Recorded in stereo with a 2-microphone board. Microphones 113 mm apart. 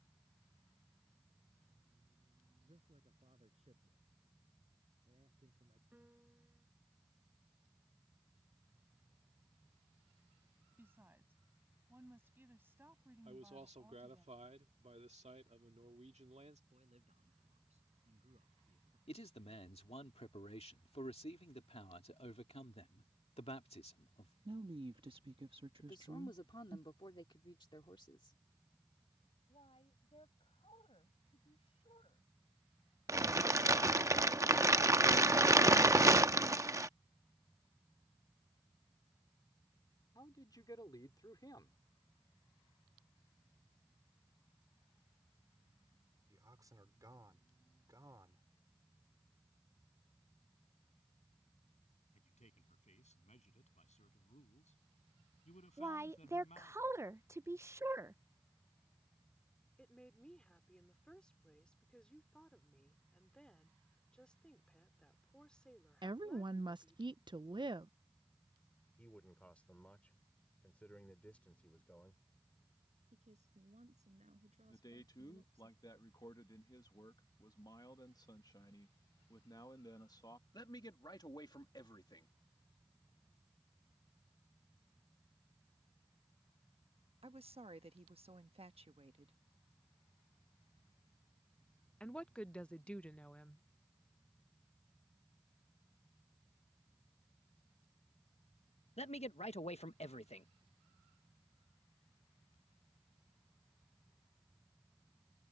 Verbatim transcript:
Just like a father should. I asked him for my... Besides, one must either stop reading I was also gratified by the sight of a Norwegian landscape. It is the man's one preparation for receiving the power to overcome them, the baptism of... No leave to speak of Sir Tristram. The storm was upon them before they could reach their horses. Why, their color, to be sure. How did you get a lead through him? The oxen are gone. Gone. Had you taken her face and measured it by certain rules, you would have found Why, that their color, to be sure. It made me happy in the first place because you thought of me, and then, just think, Pet, that poor sailor... Everyone must eat to live. He wouldn't cost them much, considering the distance he was going. He kissed me once, and now he draws The day, too, like that recorded in his work, was mild and sunshiny, with now and then a soft... Let me get right away from everything. I was sorry that he was so infatuated. And what good does it do to know him? Let me get right away from everything.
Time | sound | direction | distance
2.6 | a man speaking | 65° right (ahead or behind) | ?
5.9 | a piano | 15° right (ahead or behind) | ?
10.8 | a woman speaking | 20° right (ahead or behind) | ?
13.2 | a man speaking | 75° right (ahead or behind) | ?
16.7 | a man speaking | 75° right (ahead or behind) | ?
19.1 | a man speaking | 65° left (ahead or behind) | ?
24.4 | a woman speaking | 50° right (ahead or behind) | ?
25.8 | a woman speaking | 45° left (ahead or behind) | ?
29.5 | a woman speaking | 55° left (ahead or behind) | ?
33.1 | crumpling | 30° right (ahead or behind) | ?
40.1 | a man speaking | 35° left (ahead or behind) | ?
46.3 | a man speaking | 30° right (ahead or behind) | ?
52.1 | a man speaking | 85° left | ?
55.8 | a woman speaking | 25° right (ahead or behind) | ?
59.8 | a woman speaking | 10° left (ahead or behind) | ?
66.0 | a woman speaking | 40° right (ahead or behind) | ?
69.0 | a man speaking | 10° left (ahead or behind) | ?
73.1 | a woman speaking | 85° right | ?
74.7 | a man speaking | 35° left (ahead or behind) | ?
80.5 | a man speaking | 40° left (ahead or behind) | ?
87.2 | a woman speaking | 60° right (ahead or behind) | ?
92.0 | a woman speaking | 10° left (ahead or behind) | ?
99.0 | a man speaking | 70° left (ahead or behind) | ?